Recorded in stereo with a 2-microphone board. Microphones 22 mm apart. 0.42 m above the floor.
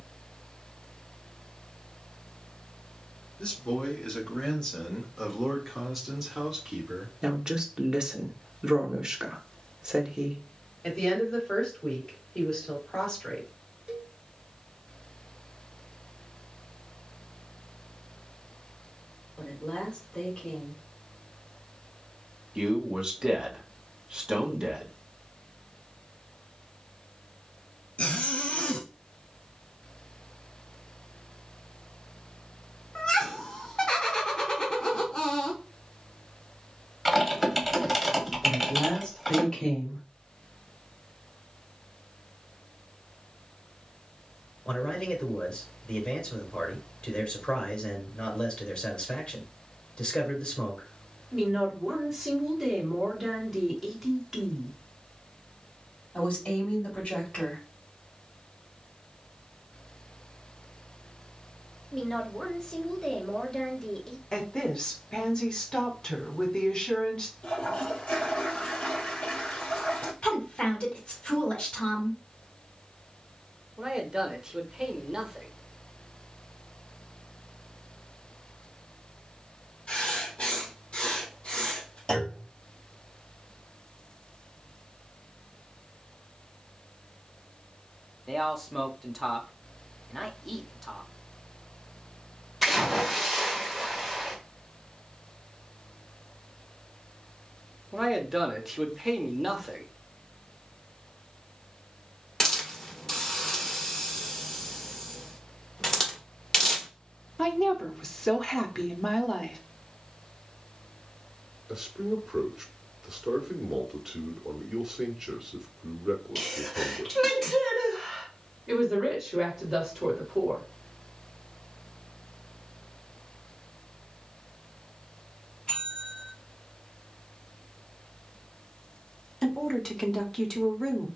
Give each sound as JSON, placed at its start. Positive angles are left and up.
{"t": 3.4, "sound": "a man speaking", "side_deg": 50, "distance_m": 1.8}
{"t": 7.2, "sound": "a woman speaking", "side_deg": -35, "distance_m": 0.9}
{"t": 10.8, "sound": "a woman speaking", "side_deg": 35, "distance_m": 2.5}
{"t": 13.9, "sound": "a cowbell", "side_deg": -35, "distance_m": 0.9}
{"t": 19.4, "sound": "a woman speaking", "side_deg": 40, "distance_m": 1.6}
{"t": 22.6, "sound": "a man speaking", "side_deg": -35, "distance_m": 1.4}
{"t": 28.0, "sound": "a zipper", "side_deg": 80, "distance_m": 1.2}
{"t": 33.0, "sound": "laughter", "side_deg": 35, "distance_m": 1.0}
{"t": 37.0, "sound": "typing on a keyboard", "side_deg": -5, "distance_m": 0.8}
{"t": 38.4, "sound": "a woman speaking", "side_deg": 30, "distance_m": 2.5}
{"t": 44.6, "sound": "a man speaking", "side_deg": 45, "distance_m": 2.0}
{"t": 51.3, "sound": "a woman speaking", "side_deg": -10, "distance_m": 1.9}
{"t": 56.1, "sound": "a woman speaking", "side_deg": 60, "distance_m": 3.0}
{"t": 61.9, "sound": "a woman speaking", "side_deg": 25, "distance_m": 1.3}
{"t": 64.3, "sound": "a woman speaking", "side_deg": 35, "distance_m": 1.2}
{"t": 67.4, "sound": "a toilet flushing", "side_deg": 85, "distance_m": 3.0}
{"t": 70.2, "sound": "a woman speaking", "side_deg": 50, "distance_m": 3.0}
{"t": 73.8, "sound": "a man speaking", "side_deg": -35, "distance_m": 0.9}
{"t": 79.9, "sound": "writing", "side_deg": 55, "distance_m": 2.5}
{"t": 82.1, "sound": "a clunk", "side_deg": 30, "distance_m": 2.0}
{"t": 88.3, "sound": "a man speaking", "side_deg": 5, "distance_m": 0.8}
{"t": 92.6, "sound": "a splash", "side_deg": 0, "distance_m": 1.4}
{"t": 97.9, "sound": "a man speaking", "side_deg": -10, "distance_m": 0.8}
{"t": 102.4, "sound": "a hiss", "side_deg": 25, "distance_m": 1.6}
{"t": 107.4, "sound": "a woman speaking", "side_deg": 20, "distance_m": 0.8}
{"t": 111.7, "sound": "a man speaking", "side_deg": -20, "distance_m": 1.6}
{"t": 116.3, "sound": "a sneeze", "side_deg": 10, "distance_m": 2.0}
{"t": 118.7, "sound": "a woman speaking", "side_deg": -15, "distance_m": 1.8}
{"t": 125.7, "sound": "a bell", "side_deg": 40, "distance_m": 2.0}
{"t": 129.4, "sound": "a woman speaking", "side_deg": 20, "distance_m": 1.1}